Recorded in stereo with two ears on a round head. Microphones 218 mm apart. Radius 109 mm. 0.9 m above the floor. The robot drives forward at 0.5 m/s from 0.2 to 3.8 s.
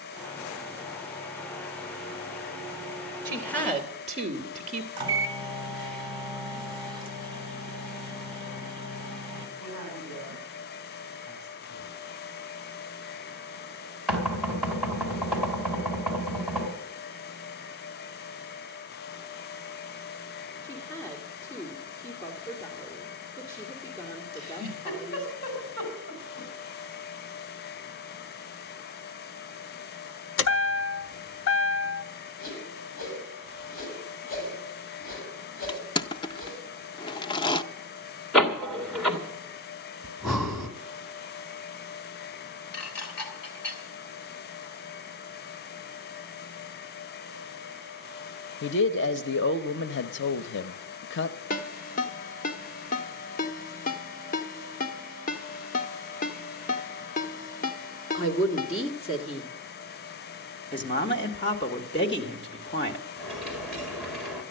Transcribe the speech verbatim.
She had, too, to keep them. She had, too, to keep up her dowry, which she had begun the Dutch parties. He did as the old woman had told him, cut I would indeed, said he. His mamma and papa were begging him to be quiet.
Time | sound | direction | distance
3.2 | a woman speaking | 35° right (ahead or behind) | 2.5 m
5.0 | a microwave | 20° right (ahead or behind) | 1.7 m
9.6 | a woman speaking | 5° right (ahead or behind) | 9 m
14.1 | knocking | centre (ahead or behind) | 4 m
20.6 | a woman speaking | 20° left (ahead or behind) | 2.0 m
24.3 | a giggle | 50° left (ahead or behind) | 5 m
30.4 | a chime | 60° left (ahead or behind) | 0.6 m
32.4 | a whoosh | 45° left (ahead or behind) | 10 m
35.7 | crushing | 20° left (ahead or behind) | 0.5 m
38.3 | a door slam | 5° left (ahead or behind) | 2 m
40.0 | breathing | centre (ahead or behind) | 1.4 m
42.7 | dishes clattering | 55° left (ahead or behind) | 3 m
48.6 | a man speaking | 55° left (ahead or behind) | 0.6 m
51.5 | a ringtone | 40° left (ahead or behind) | 0.9 m
58.1 | a woman speaking | 30° left (ahead or behind) | 1.6 m
60.7 | a man speaking | 25° left (ahead or behind) | 1.6 m
63.2 | a dropped coin | centre (ahead or behind) | 3 m